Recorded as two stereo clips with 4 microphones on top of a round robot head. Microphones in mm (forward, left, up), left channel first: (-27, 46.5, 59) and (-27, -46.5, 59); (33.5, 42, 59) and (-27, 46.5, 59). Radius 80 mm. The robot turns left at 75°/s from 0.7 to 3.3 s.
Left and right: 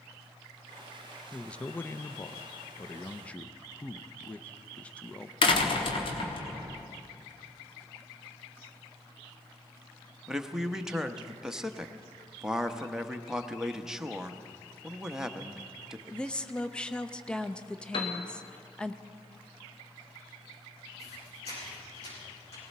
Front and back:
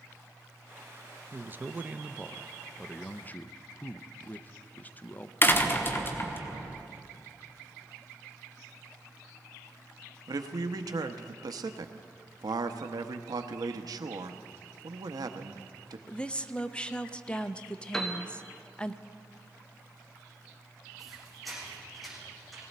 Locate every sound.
1.3 s a man speaking: 175° left, 0.6 m; by 5.3 s 25° left, 0.6 m
5.4 s a door slam: 50° left, 1.3 m
10.3 s a man speaking: 175° right, 0.9 m
16.1 s a woman speaking: 30° left, 0.6 m
17.9 s a piano: 75° left, 1.9 m
21.0 s a squeak: 85° left, 7 m